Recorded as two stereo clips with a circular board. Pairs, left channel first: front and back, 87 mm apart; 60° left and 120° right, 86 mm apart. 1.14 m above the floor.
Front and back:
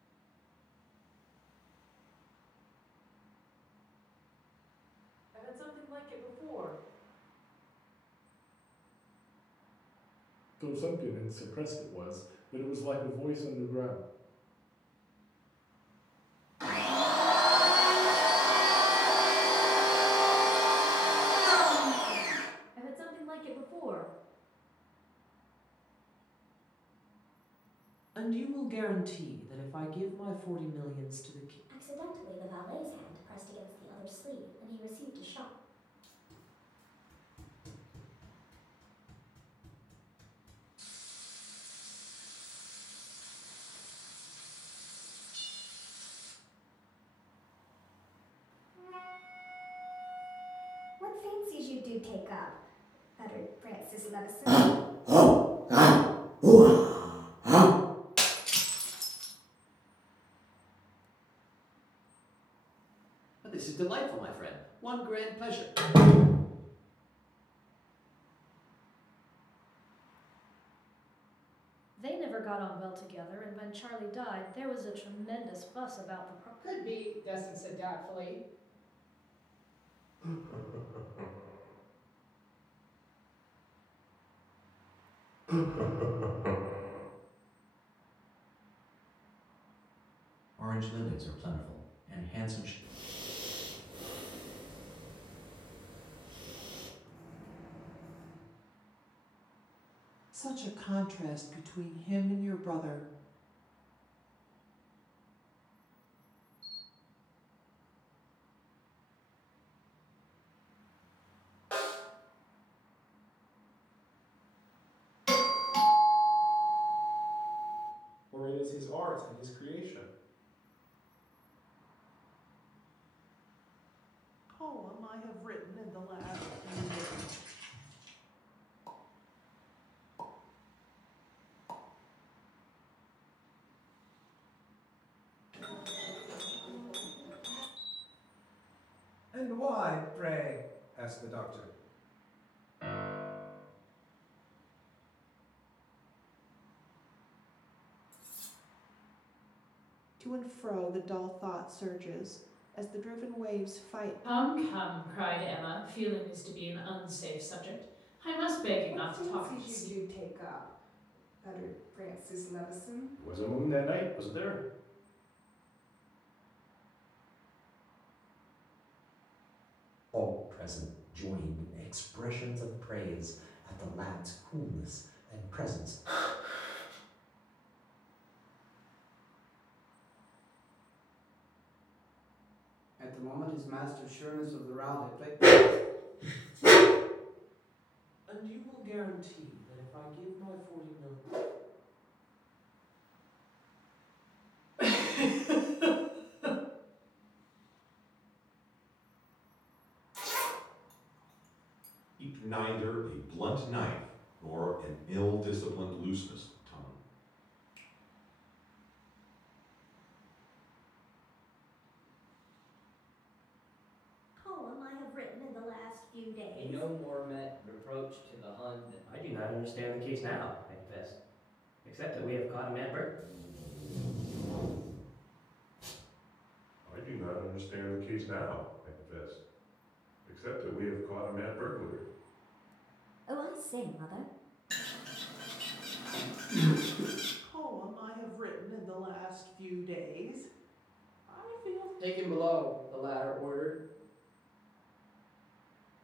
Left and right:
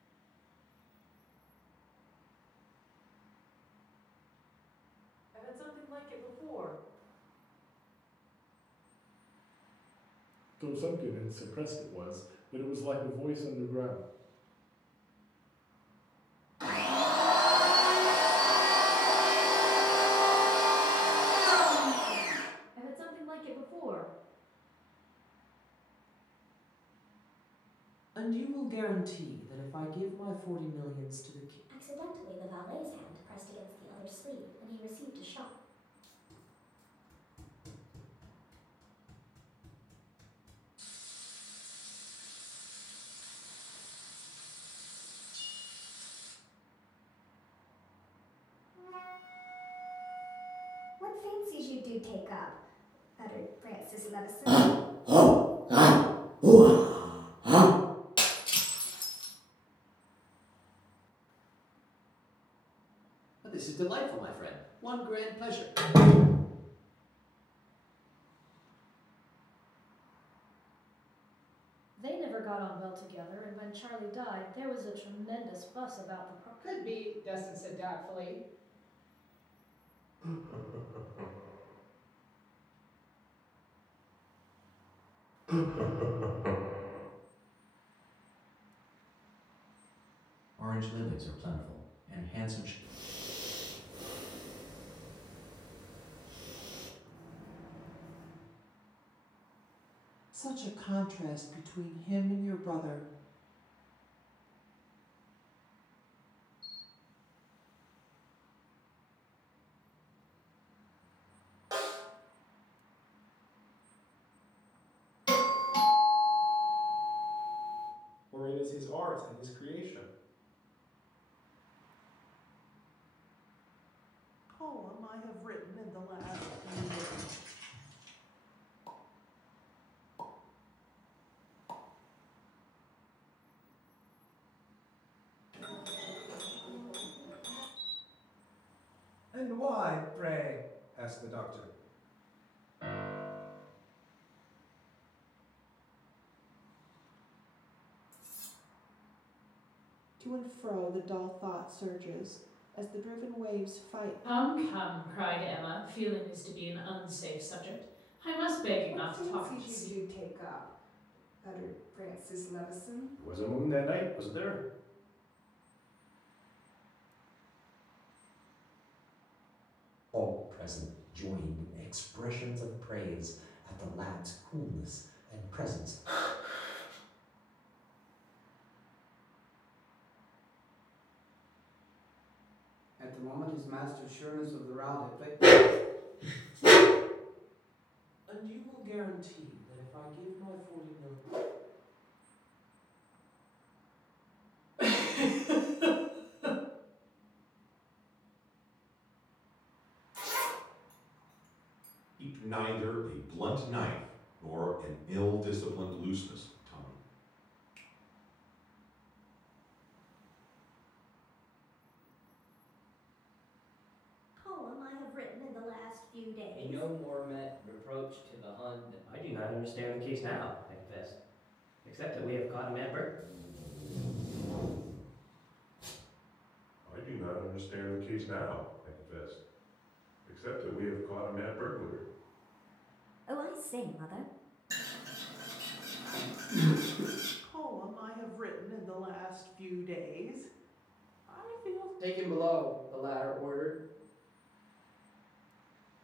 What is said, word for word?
I've had something like it before. There was something and suppressed it was, but it was like a voice underground. I've had something like it before. And you will guarantee that if I give my forty millions to the king... Accidentally, the valet's hand pressed against the other's sleeve, and he received a shock. What fancies you do take up? Uttered Francis Levison. This is delightful, my friend. One grand pleasure. They never got on well together, and when Charlie died, there was a tremendous fuss about the property. Could be, Dustin said doubtfully. Orange lilies are plentiful, and handsome sh- Such a contrast between him and your brother. Wherein is his art and his creation? Poem I have written in the last few years. And why, pray? Asked the doctor. To and fro the dull thought surges, as the driven waves fight. Come, come, cried Emma, feeling this to be an unsafe subject. I must beg you not to talk to me. What fancies you do take up? Uttered Francis Levison. There was a moon that night, wasn't there? All present joined in expressions of praise at the lad's coolness and presence. At the moment, his master's sureness of the route had played. And you will guarantee that if I give my forty million. Keep neither a blunt knife nor an ill-disciplined looseness of tongue. Poem I have written in the last few days. A no more met reproach to the Hun. I do not understand the case now, I confess, except that we have caught an emperor. I do not understand the case now, I confess, except that we have caught a mad burglar. Oh, I say, Mother. Poem I have written in the last few days. I feel. Take him below, the latter ordered.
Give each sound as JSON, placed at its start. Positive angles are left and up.
{"t": 5.3, "sound": "a woman speaking", "azimuth_deg": 115, "distance_m": 1.7}
{"t": 10.6, "sound": "a man speaking", "azimuth_deg": -55, "distance_m": 0.6}
{"t": 16.6, "sound": "a blender", "azimuth_deg": -130, "distance_m": 1.5}
{"t": 22.8, "sound": "a woman speaking", "azimuth_deg": -110, "distance_m": 0.5}
{"t": 28.1, "sound": "a woman speaking", "azimuth_deg": 75, "distance_m": 0.7}
{"t": 31.7, "sound": "a woman speaking", "azimuth_deg": -140, "distance_m": 1.1}
{"t": 36.0, "sound": "tape being pulled", "azimuth_deg": -70, "distance_m": 1.8}
{"t": 40.8, "sound": "frying", "azimuth_deg": -100, "distance_m": 1.6}
{"t": 45.3, "sound": "a bell", "azimuth_deg": -70, "distance_m": 1.7}
{"t": 48.8, "sound": "a flute", "azimuth_deg": 105, "distance_m": 0.6}
{"t": 51.0, "sound": "a woman speaking", "azimuth_deg": 105, "distance_m": 1.1}
{"t": 54.5, "sound": "a shout", "azimuth_deg": -135, "distance_m": 0.6}
{"t": 58.2, "sound": "breaking glass", "azimuth_deg": 85, "distance_m": 0.5}
{"t": 63.4, "sound": "a man speaking", "azimuth_deg": 70, "distance_m": 0.8}
{"t": 65.8, "sound": "a door slam", "azimuth_deg": -160, "distance_m": 0.6}
{"t": 72.0, "sound": "a woman speaking", "azimuth_deg": -90, "distance_m": 0.6}
{"t": 76.6, "sound": "a woman speaking", "azimuth_deg": -20, "distance_m": 0.9}
{"t": 80.2, "sound": "laughter", "azimuth_deg": -65, "distance_m": 0.6}
{"t": 85.5, "sound": "laughter", "azimuth_deg": 180, "distance_m": 0.6}
{"t": 90.6, "sound": "a man speaking", "azimuth_deg": -95, "distance_m": 1.6}
{"t": 92.8, "sound": "breathing", "azimuth_deg": -155, "distance_m": 0.6}
{"t": 97.0, "sound": "a microwave", "azimuth_deg": -85, "distance_m": 0.6}
{"t": 100.3, "sound": "a woman speaking", "azimuth_deg": 95, "distance_m": 1.2}
{"t": 106.6, "sound": "a camera shutter", "azimuth_deg": 75, "distance_m": 0.9}
{"t": 111.7, "sound": "a snare drum", "azimuth_deg": -75, "distance_m": 0.8}
{"t": 115.3, "sound": "a doorbell", "azimuth_deg": 85, "distance_m": 0.9}
{"t": 118.3, "sound": "a man speaking", "azimuth_deg": 30, "distance_m": 0.9}
{"t": 124.5, "sound": "a woman speaking", "azimuth_deg": 60, "distance_m": 0.5}
{"t": 126.2, "sound": "crumpling", "azimuth_deg": -155, "distance_m": 0.8}
{"t": 128.9, "sound": "a pop", "azimuth_deg": 55, "distance_m": 0.6}
{"t": 135.5, "sound": "a clink", "azimuth_deg": 100, "distance_m": 0.8}
{"t": 137.8, "sound": "a camera shutter", "azimuth_deg": -100, "distance_m": 1.1}
{"t": 139.3, "sound": "a man speaking", "azimuth_deg": -95, "distance_m": 0.8}
{"t": 142.8, "sound": "a piano", "azimuth_deg": -95, "distance_m": 1.4}
{"t": 148.1, "sound": "cutlery clinking", "azimuth_deg": 5, "distance_m": 0.8}
{"t": 150.2, "sound": "a woman speaking", "azimuth_deg": -95, "distance_m": 0.5}
{"t": 154.2, "sound": "a woman speaking", "azimuth_deg": 75, "distance_m": 1.4}
{"t": 158.9, "sound": "a woman speaking", "azimuth_deg": 115, "distance_m": 1.9}
{"t": 163.2, "sound": "a man speaking", "azimuth_deg": 30, "distance_m": 0.7}
{"t": 170.1, "sound": "a man speaking", "azimuth_deg": -105, "distance_m": 1.6}
{"t": 176.1, "sound": "breathing", "azimuth_deg": -105, "distance_m": 1.5}
{"t": 183.0, "sound": "a man speaking", "azimuth_deg": -115, "distance_m": 1.1}
{"t": 185.4, "sound": "a dog barking", "azimuth_deg": 60, "distance_m": 1.6}
{"t": 188.3, "sound": "a woman speaking", "azimuth_deg": -105, "distance_m": 1.6}
{"t": 191.2, "sound": "a whoosh", "azimuth_deg": -105, "distance_m": 1.4}
{"t": 194.8, "sound": "a giggle", "azimuth_deg": -115, "distance_m": 1.5}
{"t": 200.1, "sound": "a zipper", "azimuth_deg": -90, "distance_m": 1.3}
{"t": 202.2, "sound": "a man speaking", "azimuth_deg": -70, "distance_m": 1.2}
{"t": 207.8, "sound": "a finger snap", "azimuth_deg": -20, "distance_m": 1.0}
{"t": 214.4, "sound": "a woman speaking", "azimuth_deg": -70, "distance_m": 1.4}
{"t": 216.5, "sound": "a man speaking", "azimuth_deg": -110, "distance_m": 1.6}
{"t": 219.1, "sound": "a man speaking", "azimuth_deg": 65, "distance_m": 1.6}
{"t": 223.2, "sound": "tape being pulled", "azimuth_deg": 85, "distance_m": 2.0}
{"t": 226.8, "sound": "a man speaking", "azimuth_deg": 115, "distance_m": 2.0}
{"t": 233.3, "sound": "a woman speaking", "azimuth_deg": 180, "distance_m": 0.5}
{"t": 234.7, "sound": "a bird", "azimuth_deg": -80, "distance_m": 0.6}
{"t": 237.4, "sound": "a woman speaking", "azimuth_deg": 165, "distance_m": 0.8}
{"t": 242.0, "sound": "a woman speaking", "azimuth_deg": -160, "distance_m": 0.9}